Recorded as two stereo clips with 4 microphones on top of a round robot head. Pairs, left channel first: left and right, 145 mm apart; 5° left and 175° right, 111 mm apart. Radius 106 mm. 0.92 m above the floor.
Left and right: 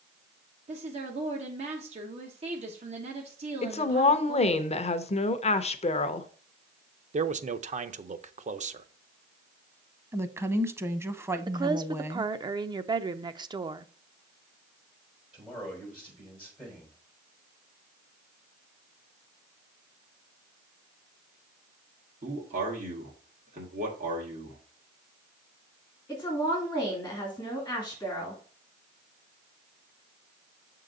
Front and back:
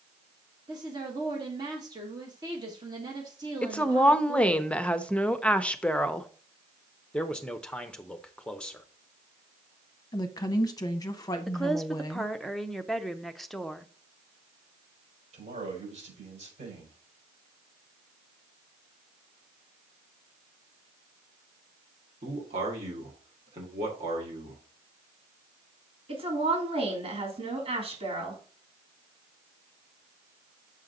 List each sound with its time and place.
0.7 s a woman speaking: 125° right, 1.3 m
3.6 s a woman speaking: 80° left, 0.7 m
7.1 s a man speaking: 75° right, 0.6 m
10.1 s a woman speaking: 30° right, 0.9 m
11.5 s a woman speaking: 80° right, 0.5 m
15.3 s a man speaking: 175° right, 4.5 m
22.2 s a man speaking: 135° right, 2.5 m
26.1 s a woman speaking: 165° left, 2.5 m